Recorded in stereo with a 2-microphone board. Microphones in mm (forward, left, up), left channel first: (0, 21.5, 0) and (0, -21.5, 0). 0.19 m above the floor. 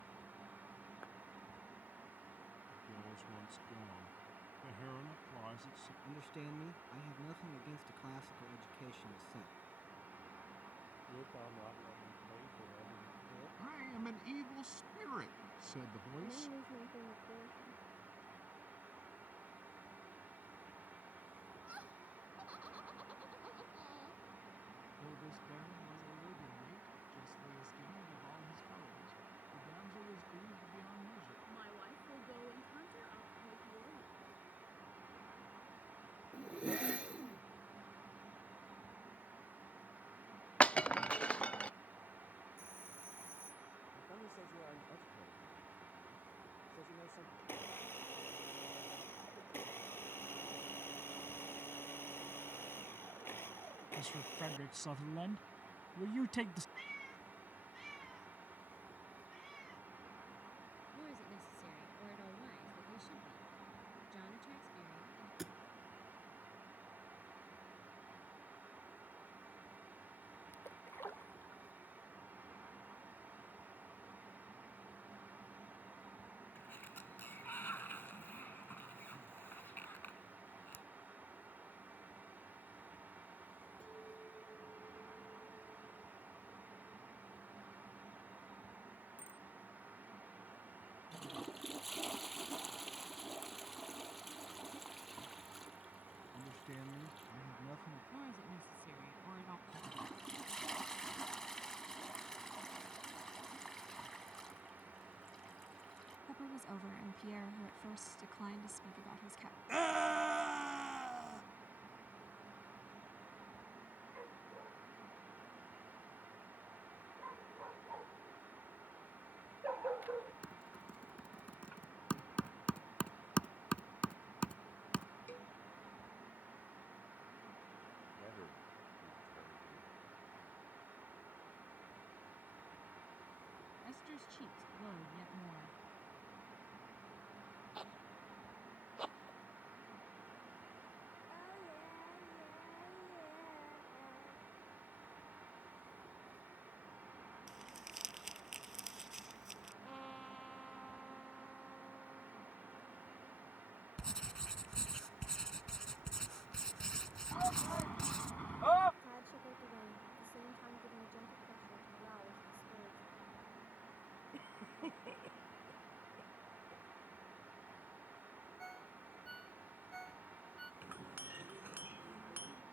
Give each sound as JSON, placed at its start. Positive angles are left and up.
{"t": 1.0, "sound": "a clap", "side_deg": 25}
{"t": 2.7, "sound": "a man speaking", "side_deg": 15}
{"t": 6.0, "sound": "a man speaking", "side_deg": 5}
{"t": 11.1, "sound": "a man speaking", "side_deg": 60}
{"t": 13.6, "sound": "a man speaking", "side_deg": -20}
{"t": 16.2, "sound": "a woman speaking", "side_deg": 30}
{"t": 21.6, "sound": "laughter", "side_deg": -35}
{"t": 25.0, "sound": "a man speaking", "side_deg": -30}
{"t": 31.5, "sound": "a woman speaking", "side_deg": -50}
{"t": 36.3, "sound": "a zipper", "side_deg": -30}
{"t": 40.6, "sound": "breaking glass", "side_deg": 30}
{"t": 42.6, "sound": "a phone ringing", "side_deg": 65}
{"t": 43.9, "sound": "a man speaking", "side_deg": 70}
{"t": 47.4, "sound": "a blender", "side_deg": 65}
{"t": 54.0, "sound": "a man speaking", "side_deg": 10}
{"t": 56.8, "sound": "a cat meowing", "side_deg": 0}
{"t": 61.0, "sound": "a woman speaking", "side_deg": -15}
{"t": 65.4, "sound": "a thud", "side_deg": -5}
{"t": 70.5, "sound": "a splash", "side_deg": 75}
{"t": 76.5, "sound": "a sliding door", "side_deg": 60}
{"t": 80.7, "sound": "a finger snap", "side_deg": 60}
{"t": 83.8, "sound": "a clink", "side_deg": 35}
{"t": 89.2, "sound": "a bicycle bell", "side_deg": 55}
{"t": 91.1, "sound": "a toilet flushing", "side_deg": -5}
{"t": 96.3, "sound": "a man speaking", "side_deg": 15}
{"t": 98.1, "sound": "a woman speaking", "side_deg": -40}
{"t": 99.7, "sound": "a toilet flushing", "side_deg": 15}
{"t": 106.3, "sound": "a woman speaking", "side_deg": 0}
{"t": 109.7, "sound": "a shout", "side_deg": -15}
{"t": 114.2, "sound": "a dog barking", "side_deg": -50}
{"t": 120.4, "sound": "typing on a keyboard", "side_deg": 30}
{"t": 125.3, "sound": "a cowbell", "side_deg": 55}
{"t": 128.2, "sound": "a man speaking", "side_deg": 75}
{"t": 133.8, "sound": "a woman speaking", "side_deg": 15}
{"t": 137.8, "sound": "a zipper", "side_deg": -20}
{"t": 141.3, "sound": "singing", "side_deg": 50}
{"t": 147.5, "sound": "crumpling", "side_deg": -15}
{"t": 149.8, "sound": "a trumpet", "side_deg": 10}
{"t": 154.0, "sound": "writing", "side_deg": 20}
{"t": 157.3, "sound": "a shout", "side_deg": 35}
{"t": 159.0, "sound": "a woman speaking", "side_deg": -50}
{"t": 164.3, "sound": "a cough", "side_deg": -60}
{"t": 168.6, "sound": "a ringtone", "side_deg": 10}
{"t": 170.8, "sound": "a clink", "side_deg": -55}